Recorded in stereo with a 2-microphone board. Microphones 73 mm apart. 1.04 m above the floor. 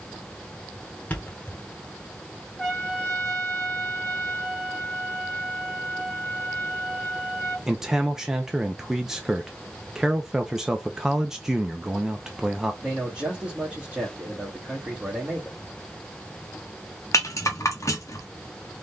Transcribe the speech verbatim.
In tam-o'-shanter and tweed skirt, Carol felt herself a college junior going out to play hockey. They know just as much as Jeff did about the countries where they make it.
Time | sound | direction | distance
1.1 | a thud | 25° left (ahead or behind) | 1.0 m
2.6 | a trumpet | 5° left (ahead or behind) | 1.3 m
7.7 | a man speaking | 5° right (ahead or behind) | 0.6 m
12.8 | a man speaking | 15° right (ahead or behind) | 1.5 m
17.1 | a rattle | 45° left (ahead or behind) | 1.3 m